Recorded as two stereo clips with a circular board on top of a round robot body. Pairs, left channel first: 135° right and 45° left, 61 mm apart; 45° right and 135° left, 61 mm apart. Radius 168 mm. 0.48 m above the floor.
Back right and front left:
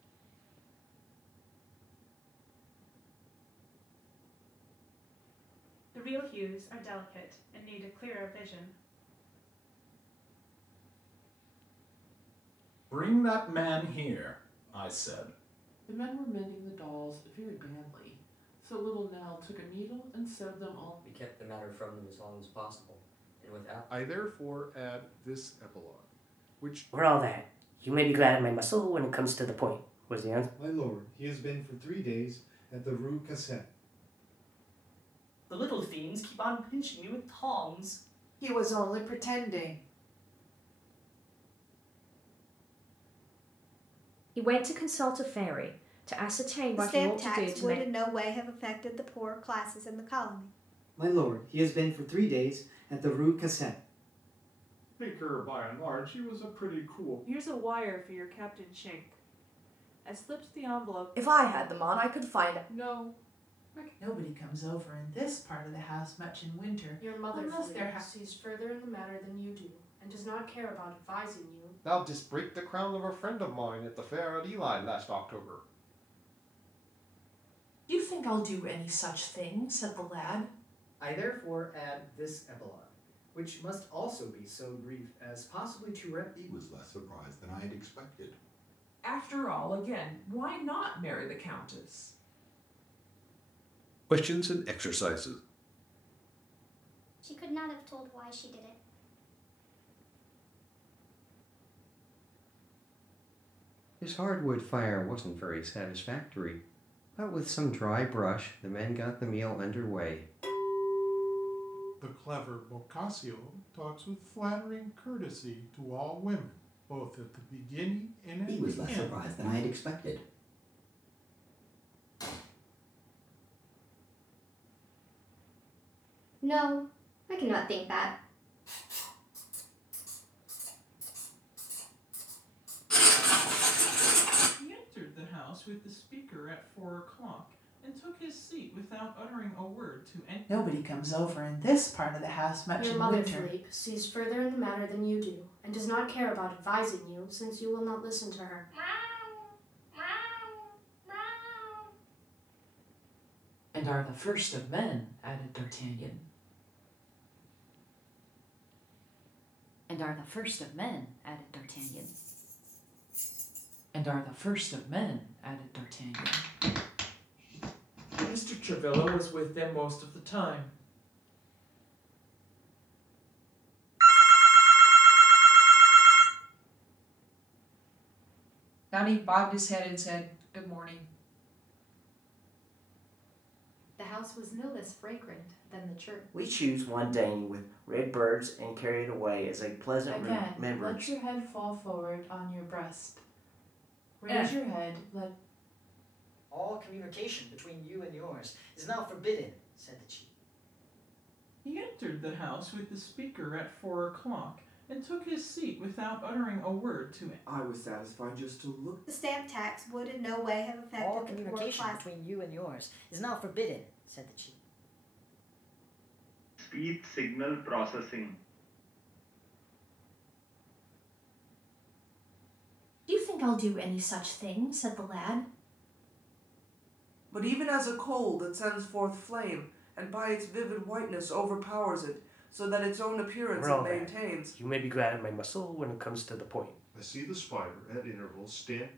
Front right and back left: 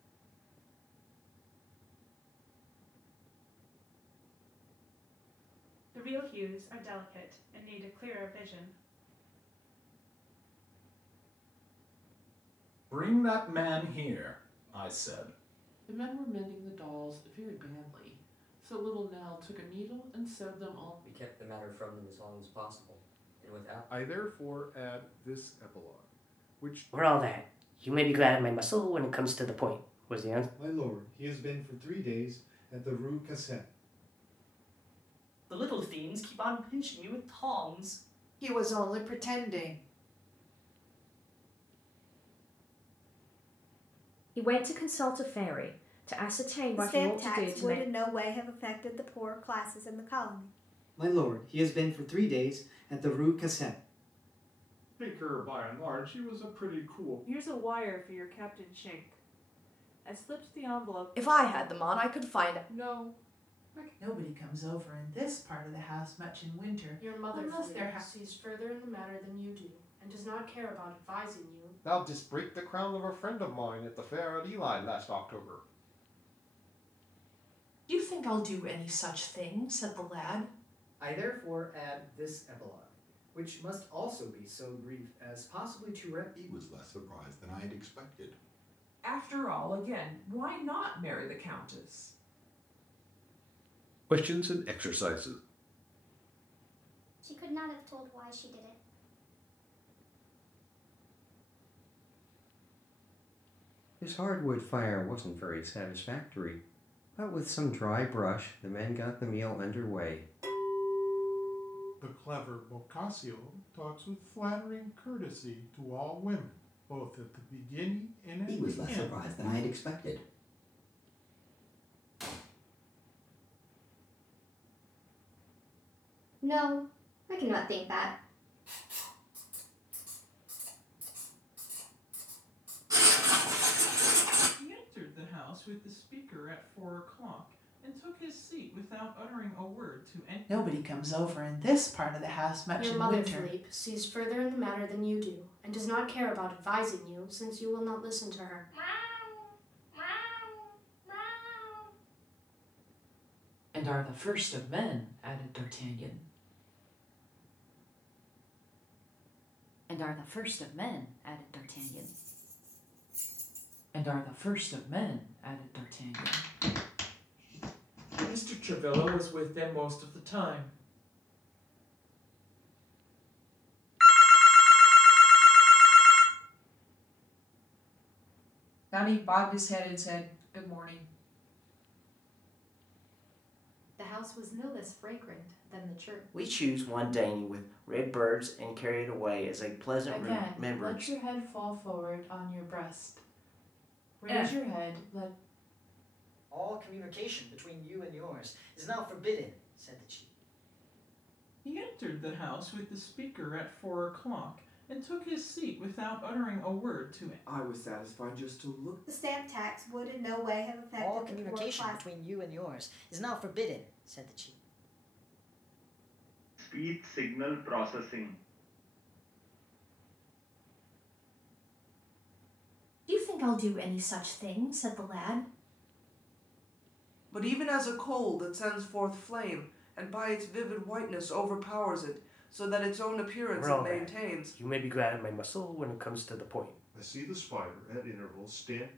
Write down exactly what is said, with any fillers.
The real hues are delicate and need a clearer vision. Bring that man here, I said. The men were mending the dolls very badly, so little Nell took a needle and sewed them all. We kept the matter from them as long as possible, and without... I therefore add this epilogue, which... For all that, you may be glad of my muscle when it comes to the point, was the answer. My lord, he has been for three days at the Rue Cassette. The little fiends keep on pinching me with tongs. He was only pretending. He went to consult a fairy to ascertain what he ought to do to make... The stamp tax would in no way have affected the poorer classes in the colony. My lord, he has been for three days at the Rue Cassette. I think her, by and large, he was a pretty cool... Here's a wire for your Captain Chink. I slipped the envelope. If I had them on, I could find it. No. Nobody comes over in this part of the house much in winter. Your mother sees further in the matter than you do, and does not care about advising you. Thou didst break the crown of a friend of mine at the fair at Ely last October. You think I'll do any such thing, said the lad. I therefore add this epilogue, which must also be so brief as possibly to rep... He was less surprised than I had expected. After all, again, why not marry the Countess? Questions and exercises. She could not have told why she did it. His hardwood fire wasn't very satisfactory, but with some dry brush, the men got the meal underway. The clever Boccaccio talks with flattering courtesy to all women, both at the beginning and at the end. He was less surprised than I had expected. No, I cannot think that. He entered the house with the speaker at four o'clock and took his seat without uttering a word to any... Nobody comes over in this part of the house much in winter. Your mother, Philippe, sees further in the matter than you do, and does not care about advising you, since you will not listen to her. And are the first of men, added D'Artagnan. And are the first of men, added D'Artagnan. And are the first of men, added D'Artagnan. Mister Travilla was with them most of the time. Now he bobbed his head and said, "Good morning." The house was no less fragrant than the church. We choose one dainty with red birds and carry it away as a pleasant Again, remembrance. Let your head fall forward on your breast. Raise yeah. your head, let... All communication between you and yours is now forbidden, said the chief. He entered the house with the speaker at four o'clock and took his seat without uttering a word to it. I was satisfied just to look. The stamp tax would in no way have affected All the communication between you and yours is now forbidden, said the chief. Speech signal processing. Do you think I'll do any such thing, said the lad. But even as a coal that sends forth flame, and by its vivid whiteness overpowers it, so that its own appearance it maintains. You may be glad of my muscle when it comes to the point. I see the spider, at intervals, stamp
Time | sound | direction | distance
5.9 | a woman speaking | 175° right | 1.6 m
12.9 | a man speaking | 170° right | 2.5 m
15.9 | a woman speaking | 145° right | 1.7 m
21.0 | a man speaking | 160° left | 2 m
23.9 | a man speaking | 30° right | 0.8 m
26.9 | a man speaking | 70° left | 0.8 m
30.6 | a man speaking | 150° right | 1.8 m
35.5 | a man speaking | 145° right | 2 m
38.4 | a woman speaking | 125° right | 1.4 m
44.4 | a man speaking | 30° right | 0.8 m
46.8 | a woman speaking | 65° right | 0.8 m
51.0 | a man speaking | 35° left | 1.8 m
55.0 | a man speaking | 155° right | 2.5 m
57.3 | a woman speaking | 25° right | 1.4 m
61.2 | a woman speaking | 35° left | 0.8 m
62.7 | a woman speaking | 165° left | 1.1 m
64.0 | a woman speaking | straight behind | 2.5 m
67.0 | a woman speaking | 160° right | 2.5 m
71.8 | a man speaking | 35° right | 0.9 m
77.9 | a woman speaking | 110° right | 1.6 m
81.0 | a man speaking | 170° right | 2 m
86.3 | a man speaking | 135° right | 1.5 m
89.0 | a woman speaking | straight behind | 2.5 m
94.1 | a man speaking | 145° left | 0.7 m
97.2 | a woman speaking | 150° left | 1.5 m
104.0 | a man speaking | 70° right | 0.8 m
110.4 | a clink | 165° left | 2 m
112.0 | a man speaking | 60° right | 1.1 m
118.5 | a man speaking | 5° right | 1.2 m
122.2 | a gunshot | 135° right | 0.7 m
126.4 | a woman speaking | 125° left | 1.0 m
128.7 | writing | 160° right | 2 m
132.9 | writing | 150° left | 2.0 m
134.6 | a woman speaking | straight behind | 2.5 m
140.5 | a woman speaking | 145° right | 1.4 m
142.8 | a woman speaking | 140° right | 1.8 m
148.7 | a cat meowing | 35° right | 1.4 m
153.7 | a woman speaking | 150° right | 1.9 m
159.9 | a woman speaking | 85° right | 1.0 m
161.8 | keys jangling | straight behind | 1.3 m
163.9 | a woman speaking | 40° right | 1.0 m
166.1 | a crack | 30° right | 1.8 m
168.3 | a woman speaking | 175° left | 1.7 m
174.0 | a phone ringing | 45° left | 0.9 m
178.9 | a woman speaking | 60° right | 1.7 m
184.0 | a woman speaking | 170° left | 1.7 m
186.3 | a man speaking | 45° left | 1.0 m
190.1 | a woman speaking | 90° right | 1.3 m
194.3 | a woman speaking | 135° right | 2 m
196.5 | a man speaking | 160° right | 2.5 m
201.7 | a woman speaking | 5° right | 1.3 m
207.5 | a woman speaking | 15° left | 1.1 m
209.1 | a woman speaking | 135° left | 1.4 m
211.0 | a man speaking | 150° right | 0.8 m
216.6 | a man speaking | 155° left | 2.5 m
223.1 | a woman speaking | 105° left | 1.4 m
227.3 | a woman speaking | 25° left | 1.1 m
233.6 | a man speaking | 80° right | 0.8 m
236.9 | a man speaking | 145° left | 1.8 m